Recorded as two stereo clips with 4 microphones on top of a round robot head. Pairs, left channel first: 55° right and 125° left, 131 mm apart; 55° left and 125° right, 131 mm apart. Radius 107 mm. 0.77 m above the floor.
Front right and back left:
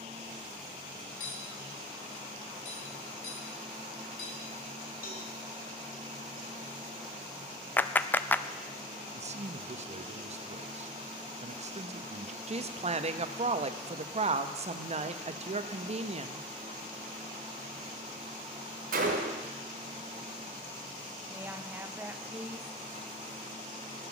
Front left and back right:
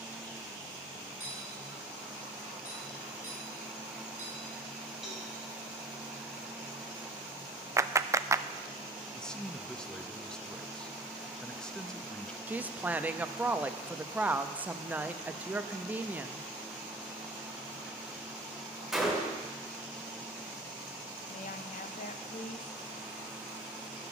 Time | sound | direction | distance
1.2 | a clink | 20° right | 3.5 m
5.0 | a cowbell | 40° right | 2.5 m
7.8 | a clap | 105° right | 0.5 m
9.1 | a man speaking | 135° left | 0.7 m
12.5 | a woman speaking | 155° left | 0.7 m
18.9 | a gunshot | 145° left | 1.1 m
21.3 | a woman speaking | 50° left | 1.0 m